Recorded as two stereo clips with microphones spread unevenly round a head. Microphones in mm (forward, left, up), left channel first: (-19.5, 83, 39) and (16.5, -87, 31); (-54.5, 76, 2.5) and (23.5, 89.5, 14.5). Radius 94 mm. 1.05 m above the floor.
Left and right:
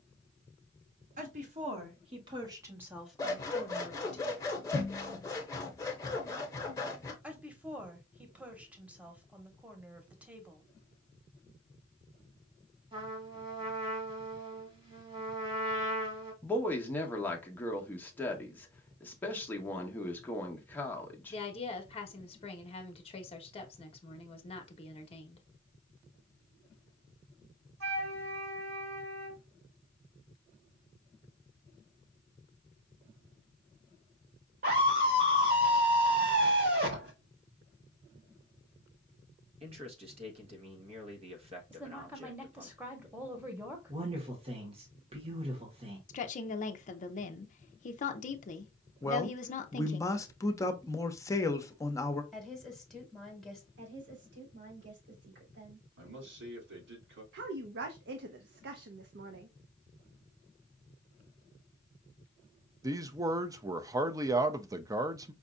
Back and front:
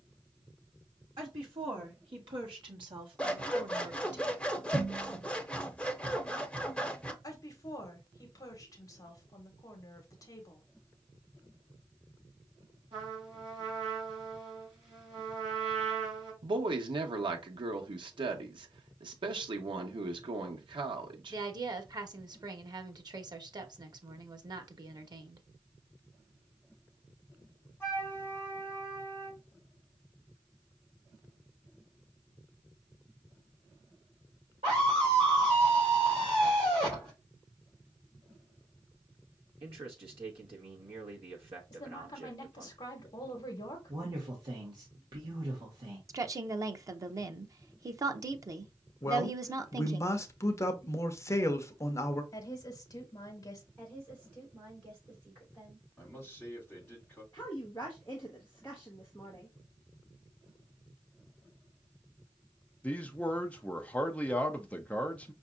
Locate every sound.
1.2 s a woman speaking: 40° right, 1.7 m; by 4.2 s 50° left, 1.1 m
3.2 s scissors: 110° left, 0.8 m
7.2 s a woman speaking: 155° right, 1.1 m
12.9 s a trumpet: 15° right, 1.8 m
16.4 s a woman speaking: 20° left, 0.9 m
21.3 s a woman speaking: 45° left, 1.0 m
27.8 s a flute: 80° right, 2 m
34.6 s a scream: 50° right, 3 m
39.6 s a man speaking: 20° right, 0.9 m
41.7 s a woman speaking: 160° right, 1.0 m
43.9 s a man speaking: 35° right, 1.2 m
46.1 s a woman speaking: 60° left, 0.6 m
49.0 s a man speaking: 170° left, 0.7 m
52.3 s a woman speaking: 170° right, 1.1 m
53.8 s a woman speaking: 65° right, 3 m
56.0 s a man speaking: 85° right, 2.5 m
57.3 s a woman speaking: 100° right, 0.6 m
62.8 s a man speaking: 125° right, 0.5 m